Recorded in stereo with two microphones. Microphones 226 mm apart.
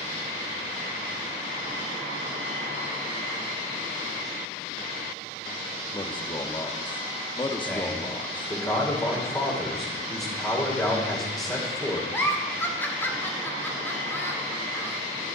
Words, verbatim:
Let us go on lives. Let us go on lives. The God of our fathers, whose power thou hast set forth,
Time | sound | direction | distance
5.9 | a man speaking | 20° left (ahead or behind) | 1.3 m
7.6 | a man speaking | 15° left (ahead or behind) | 2.5 m
12.1 | a giggle | 10° left (ahead or behind) | 1.7 m